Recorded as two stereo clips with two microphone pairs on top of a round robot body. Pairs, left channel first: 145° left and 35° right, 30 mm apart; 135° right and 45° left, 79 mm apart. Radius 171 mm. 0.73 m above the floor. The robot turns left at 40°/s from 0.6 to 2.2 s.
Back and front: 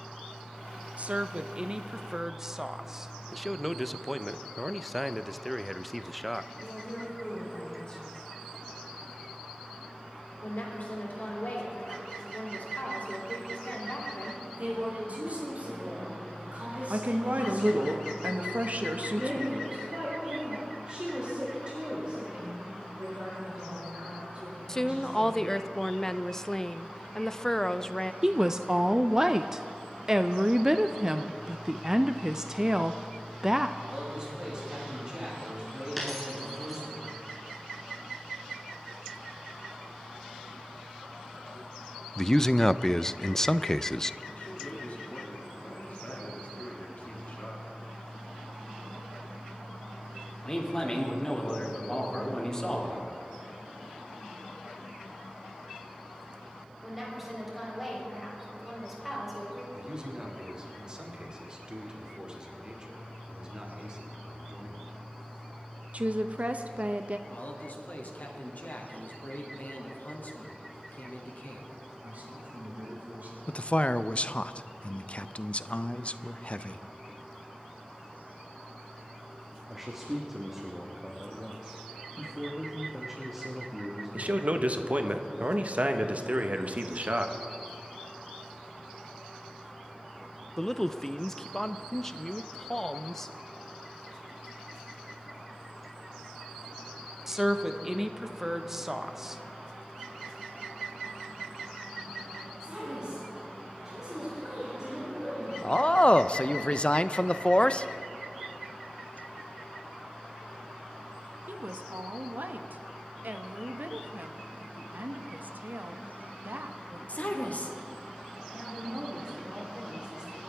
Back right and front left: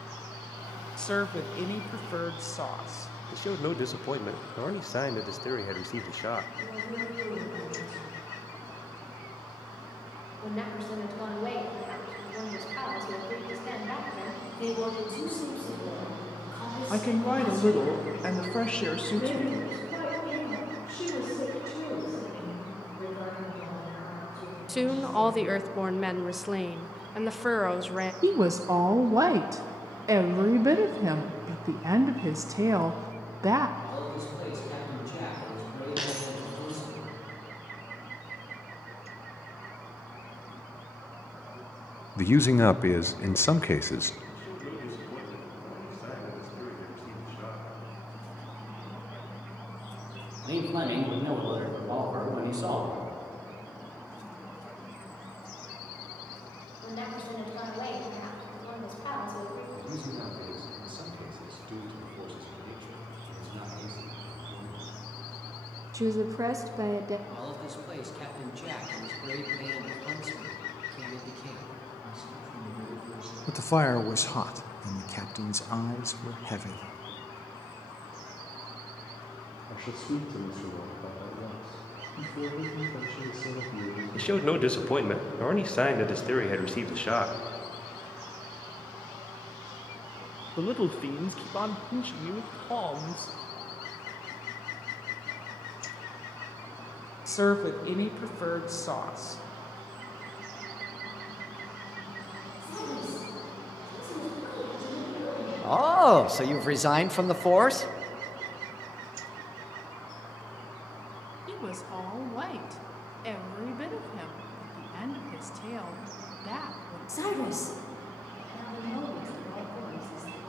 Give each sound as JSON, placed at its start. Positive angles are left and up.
{"t": 1.0, "sound": "a woman speaking", "azimuth_deg": -60, "distance_m": 0.9}
{"t": 3.3, "sound": "a man speaking", "azimuth_deg": -135, "distance_m": 0.6}
{"t": 6.6, "sound": "a woman speaking", "azimuth_deg": 90, "distance_m": 3.0}
{"t": 10.4, "sound": "a woman speaking", "azimuth_deg": 145, "distance_m": 4.5}
{"t": 14.5, "sound": "a woman speaking", "azimuth_deg": -70, "distance_m": 6.5}
{"t": 16.9, "sound": "a woman speaking", "azimuth_deg": -65, "distance_m": 1.4}
{"t": 19.1, "sound": "a woman speaking", "azimuth_deg": -90, "distance_m": 4.0}
{"t": 24.7, "sound": "a woman speaking", "azimuth_deg": 135, "distance_m": 0.7}
{"t": 28.2, "sound": "a woman speaking", "azimuth_deg": 40, "distance_m": 0.7}
{"t": 33.8, "sound": "a man speaking", "azimuth_deg": -100, "distance_m": 6.0}
{"t": 36.0, "sound": "a dropped coin", "azimuth_deg": 50, "distance_m": 0.8}
{"t": 42.2, "sound": "a man speaking", "azimuth_deg": -165, "distance_m": 0.6}
{"t": 44.3, "sound": "a man speaking", "azimuth_deg": 170, "distance_m": 2.5}
{"t": 50.4, "sound": "a man speaking", "azimuth_deg": 80, "distance_m": 3.0}
{"t": 56.8, "sound": "a woman speaking", "azimuth_deg": -120, "distance_m": 4.0}
{"t": 59.7, "sound": "a man speaking", "azimuth_deg": 30, "distance_m": 2.5}
{"t": 65.9, "sound": "a woman speaking", "azimuth_deg": 5, "distance_m": 0.8}
{"t": 67.3, "sound": "a man speaking", "azimuth_deg": 130, "distance_m": 2.5}
{"t": 72.0, "sound": "a man speaking", "azimuth_deg": -35, "distance_m": 4.0}
{"t": 73.5, "sound": "a man speaking", "azimuth_deg": 175, "distance_m": 0.6}
{"t": 79.7, "sound": "a man speaking", "azimuth_deg": -115, "distance_m": 1.4}
{"t": 84.1, "sound": "a man speaking", "azimuth_deg": -65, "distance_m": 1.2}
{"t": 90.6, "sound": "a man speaking", "azimuth_deg": -175, "distance_m": 0.7}
{"t": 97.3, "sound": "a woman speaking", "azimuth_deg": -115, "distance_m": 1.2}
{"t": 102.6, "sound": "a woman speaking", "azimuth_deg": -110, "distance_m": 7.0}
{"t": 105.6, "sound": "a man speaking", "azimuth_deg": 140, "distance_m": 0.6}
{"t": 111.5, "sound": "a woman speaking", "azimuth_deg": -45, "distance_m": 1.0}
{"t": 117.1, "sound": "a woman speaking", "azimuth_deg": 175, "distance_m": 1.6}
{"t": 118.5, "sound": "a woman speaking", "azimuth_deg": -90, "distance_m": 3.5}